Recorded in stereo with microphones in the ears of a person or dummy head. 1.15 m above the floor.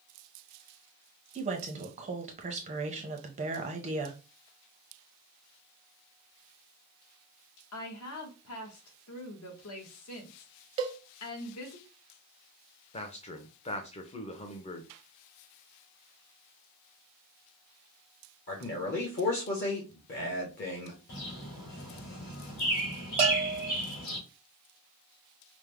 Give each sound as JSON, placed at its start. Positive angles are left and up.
{"t": 1.4, "sound": "a woman speaking", "side_deg": -35, "distance_m": 0.8}
{"t": 7.7, "sound": "a woman speaking", "side_deg": 70, "distance_m": 1.2}
{"t": 10.8, "sound": "a cowbell", "side_deg": -35, "distance_m": 0.6}
{"t": 12.9, "sound": "a man speaking", "side_deg": 30, "distance_m": 0.7}
{"t": 18.5, "sound": "a man speaking", "side_deg": 45, "distance_m": 1.1}
{"t": 21.1, "sound": "a bird", "side_deg": 85, "distance_m": 3.5}
{"t": 23.2, "sound": "a bell", "side_deg": -30, "distance_m": 0.8}